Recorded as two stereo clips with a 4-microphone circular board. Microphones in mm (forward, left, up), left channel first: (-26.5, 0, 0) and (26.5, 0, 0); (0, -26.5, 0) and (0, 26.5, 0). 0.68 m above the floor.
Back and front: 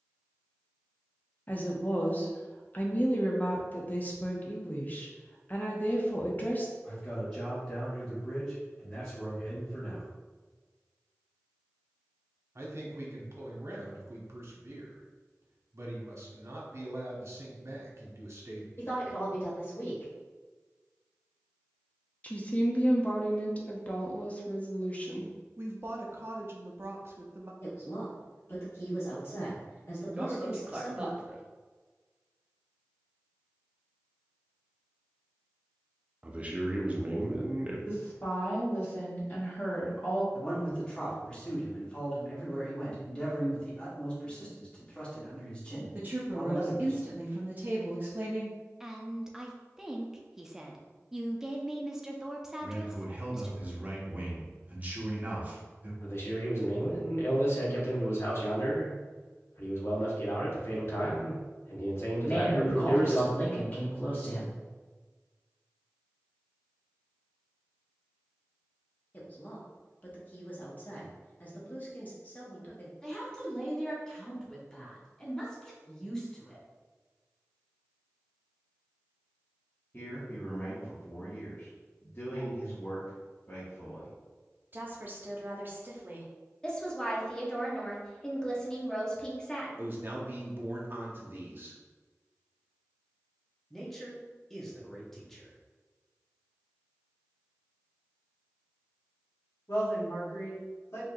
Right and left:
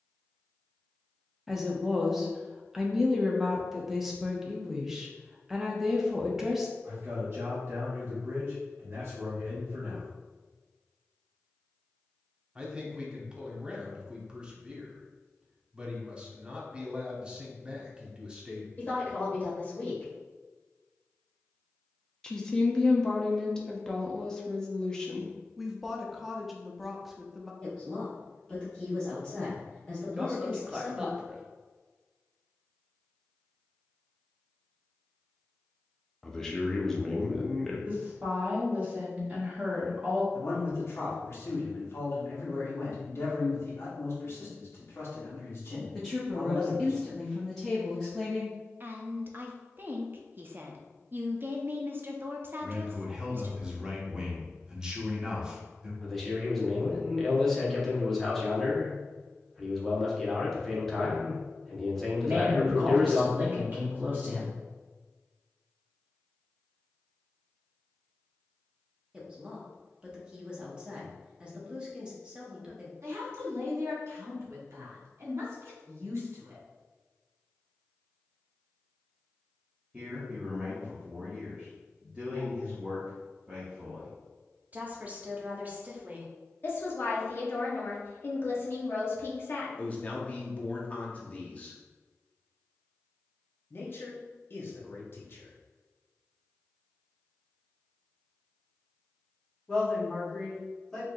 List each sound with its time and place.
1.5 s a woman speaking: 165° left, 0.7 m
6.8 s a man speaking: 125° left, 1.8 m
12.6 s a man speaking: 20° left, 1.1 m
18.8 s a woman speaking: 150° right, 1.7 m
22.2 s a woman speaking: 155° right, 0.7 m
25.6 s a woman speaking: 5° left, 0.7 m
27.6 s a woman speaking: 165° right, 1.3 m
30.1 s a man speaking: 35° left, 0.7 m
36.2 s a man speaking: 20° right, 0.7 m
37.9 s a woman speaking: 140° left, 1.6 m
40.3 s a man speaking: 110° right, 1.5 m
45.9 s a woman speaking: 15° right, 0.7 m
48.8 s a woman speaking: 75° left, 0.6 m
52.6 s a man speaking: 25° left, 1.0 m
56.0 s a man speaking: 175° right, 1.2 m
62.2 s a man speaking: 130° left, 1.3 m
69.1 s a woman speaking: 150° left, 1.1 m
73.0 s a woman speaking: 110° left, 1.8 m
79.9 s a man speaking: 145° left, 1.3 m
84.7 s a woman speaking: 40° left, 0.9 m
86.6 s a woman speaking: 110° right, 1.0 m
89.8 s a man speaking: 35° right, 0.9 m
93.7 s a man speaking: 95° right, 1.1 m
99.7 s a man speaking: 170° right, 1.7 m